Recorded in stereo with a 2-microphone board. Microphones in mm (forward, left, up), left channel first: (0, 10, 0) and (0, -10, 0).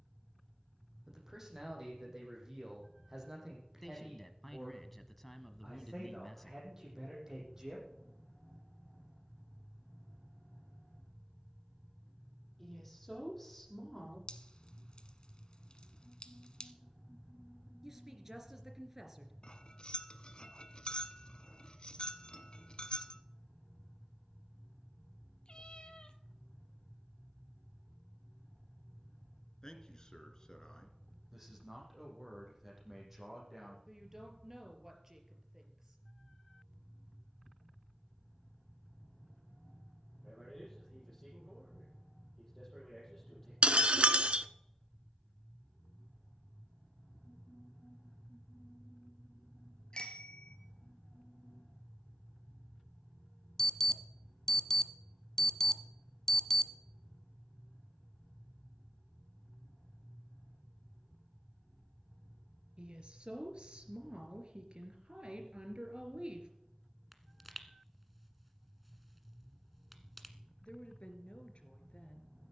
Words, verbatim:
But the personality that they reveal has nothing petty. Stationed at Pine or... Ridge at the time of the I Wounded Knee massacre. Hadn't you better take Jip? He is so small. You speak just as the confessor did. Thank you, sir, said I. This is not a word that may draw down... You don't know what Jacob thinks. Whatever it is the thief is seeking for, he's desperately anxious to take... He is so small he can hide under a leaf. There would have been no joy then.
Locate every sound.
1.1 s a man speaking: 20° right (ahead or behind), 6 m
3.8 s a man speaking: 10° left (ahead or behind), 1.0 m
5.6 s a man speaking: 25° right (ahead or behind), 7.5 m
12.6 s a woman speaking: 5° left (ahead or behind), 7.5 m
14.3 s dripping: 50° left (ahead or behind), 1.0 m
17.8 s a woman speaking: 15° right (ahead or behind), 2.5 m
19.4 s cutlery clinking: 45° left (ahead or behind), 1.0 m
25.4 s a cat meowing: 45° left (ahead or behind), 1.1 m
29.6 s a man speaking: 30° left (ahead or behind), 3 m
31.3 s a man speaking: 10° right (ahead or behind), 6 m
33.9 s a woman speaking: 20° right (ahead or behind), 3.5 m
40.2 s a man speaking: centre (ahead or behind), 7 m
43.6 s breaking glass: 60° right (ahead or behind), 0.7 m
49.9 s a bicycle bell: 40° left (ahead or behind), 2.5 m
53.6 s an alarm: 30° left (ahead or behind), 1.0 m
62.8 s a woman speaking: 50° right (ahead or behind), 3.5 m
67.1 s a pop: centre (ahead or behind), 1.4 m
70.6 s a woman speaking: 60° left (ahead or behind), 2.5 m